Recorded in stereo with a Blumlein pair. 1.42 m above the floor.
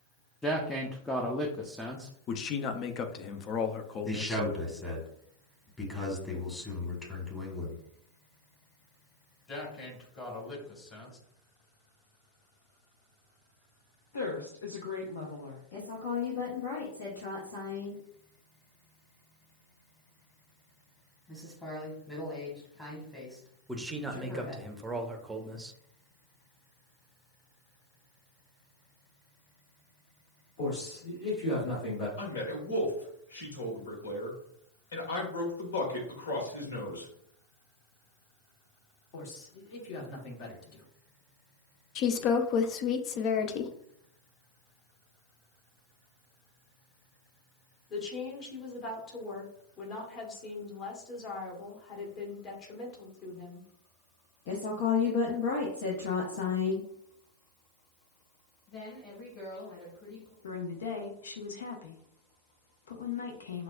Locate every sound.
0.4 s a man speaking: 5° left, 0.6 m
2.3 s a man speaking: 35° left, 0.6 m
4.0 s a man speaking: 10° left, 1.4 m
9.5 s a man speaking: 25° left, 1.9 m
14.1 s a woman speaking: 65° left, 0.7 m
15.7 s a woman speaking: 55° left, 1.2 m
21.3 s a man speaking: 10° left, 1.4 m
23.7 s a man speaking: 10° right, 0.7 m
30.6 s a man speaking: 45° left, 2 m
32.2 s a man speaking: 65° left, 1.5 m
39.1 s a man speaking: 45° left, 1.2 m
42.0 s a woman speaking: 40° left, 0.6 m
47.9 s a woman speaking: 35° left, 1.4 m
54.5 s a woman speaking: 55° left, 0.8 m
58.7 s a woman speaking: 20° left, 1.6 m
60.4 s a woman speaking: 65° left, 0.8 m